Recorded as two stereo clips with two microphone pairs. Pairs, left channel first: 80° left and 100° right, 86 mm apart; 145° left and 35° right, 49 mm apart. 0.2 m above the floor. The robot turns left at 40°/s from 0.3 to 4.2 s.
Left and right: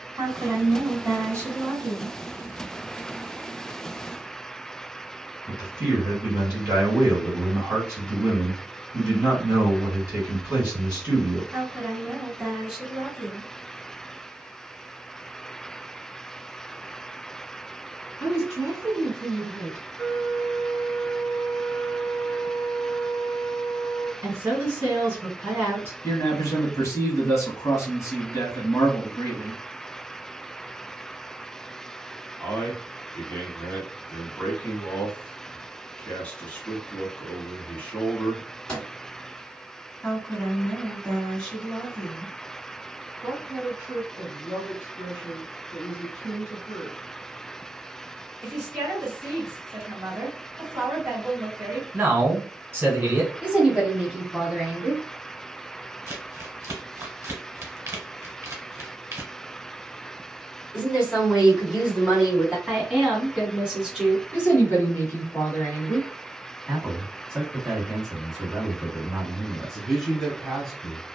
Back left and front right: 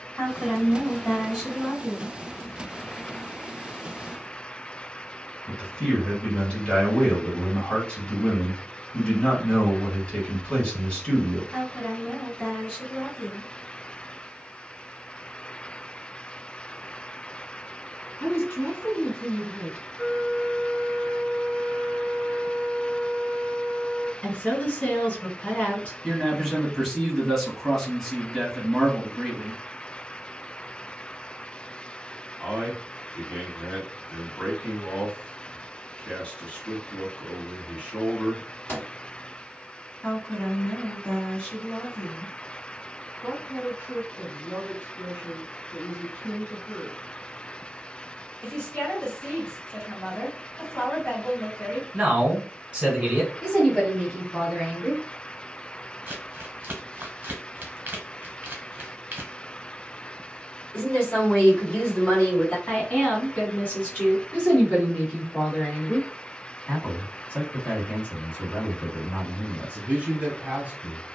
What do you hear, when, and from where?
0.2 s a woman speaking: 80° right, 2.0 m; by 2.2 s 155° right, 2.0 m
5.5 s a man speaking: 165° right, 1.9 m
11.5 s a woman speaking: straight behind, 1.2 m
18.2 s a woman speaking: 175° right, 1.9 m
20.0 s a flute: 95° left, 1.2 m
24.2 s a woman speaking: 160° right, 1.8 m
26.0 s a man speaking: 65° left, 1.3 m
32.4 s a man speaking: 125° left, 1.1 m
38.7 s a microwave: 155° left, 1.9 m
40.0 s a woman speaking: 135° left, 1.0 m
43.2 s a woman speaking: 170° right, 1.9 m
48.4 s a woman speaking: 165° right, 2.0 m
51.9 s a man speaking: 75° right, 1.4 m
53.4 s a woman speaking: 160° right, 1.3 m
56.1 s crumpling: 60° right, 1.0 m
60.7 s a woman speaking: 175° right, 1.6 m
62.7 s a woman speaking: straight behind, 1.5 m
64.3 s a woman speaking: 120° left, 1.4 m
66.7 s a man speaking: 155° left, 1.6 m
69.8 s a man speaking: 5° right, 1.1 m